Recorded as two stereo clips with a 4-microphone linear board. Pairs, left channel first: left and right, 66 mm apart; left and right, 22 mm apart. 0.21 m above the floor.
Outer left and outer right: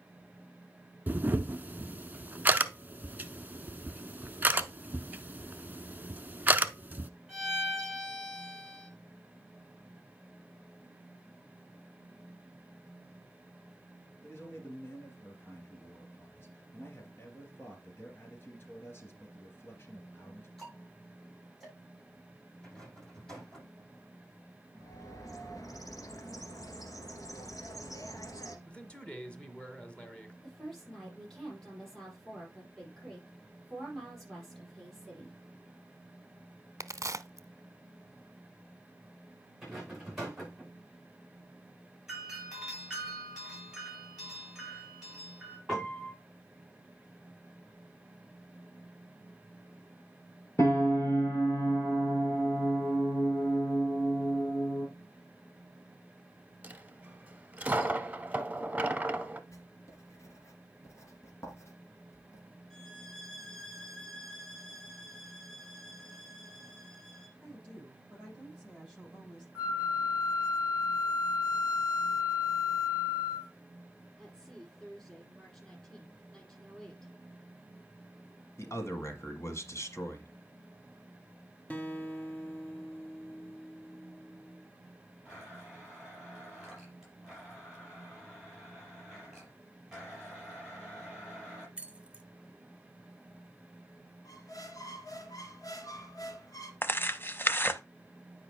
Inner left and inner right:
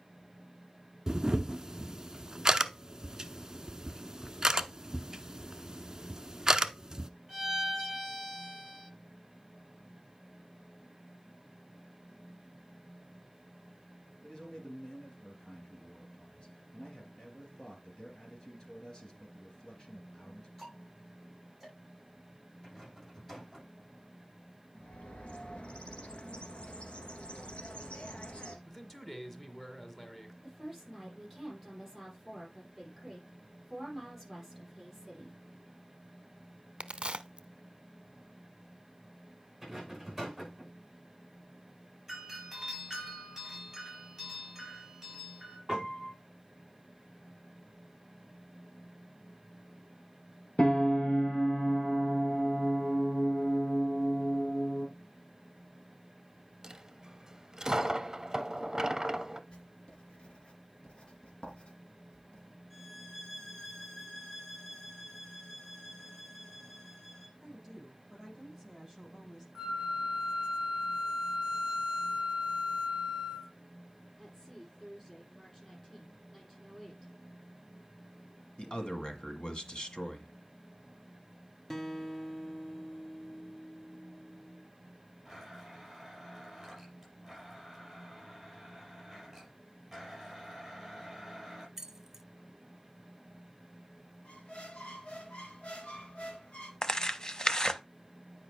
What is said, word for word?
It is only the men of her kind who wear arms, and I have ever thought that their attitude toward us is but a reflection of ours. Within two days, we were, as Larry... The first night, we camped on the South Fork of Big Creek, four miles west of Hays City. Thursday, March nineteenth, nineteen oh eight. The other record was destroyed.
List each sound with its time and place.
1.1 s a camera shutter: 30° right (ahead or behind), 0.6 m
7.3 s a violin: 5° right (ahead or behind), 6 m
14.2 s a man speaking: 35° left (ahead or behind), 3 m
20.6 s ticking: centre (ahead or behind), 6.5 m
22.6 s a rattle: 10° left (ahead or behind), 7.5 m
24.8 s a bird: 60° left (ahead or behind), 1.4 m
28.7 s a man speaking: 15° left (ahead or behind), 1.5 m
30.4 s a woman speaking: centre (ahead or behind), 6.5 m
36.8 s a crack: 55° right (ahead or behind), 0.6 m
39.6 s a rattle: 5° right (ahead or behind), 6.5 m
42.1 s a doorbell: 10° right (ahead or behind), 7.5 m
45.7 s a piano: 5° left (ahead or behind), 5 m
50.6 s a piano: 45° left (ahead or behind), 3.5 m
56.6 s a dropped coin: 20° right (ahead or behind), 0.8 m
59.5 s writing: 45° left (ahead or behind), 2.5 m
62.7 s a violin: 5° left (ahead or behind), 3 m
67.4 s a woman speaking: 5° right (ahead or behind), 8 m
69.5 s a flute: 20° right (ahead or behind), 1.5 m
74.2 s a woman speaking: 5° left (ahead or behind), 8.5 m
78.6 s a man speaking: 45° left (ahead or behind), 1.7 m
81.7 s a guitar: 25° left (ahead or behind), 1.1 m
85.2 s a blender: 10° right (ahead or behind), 5.5 m
91.8 s keys jangling: 20° right (ahead or behind), 0.6 m
94.2 s a squeak: 65° left (ahead or behind), 2.5 m
96.8 s tearing paper: 35° left (ahead or behind), 0.5 m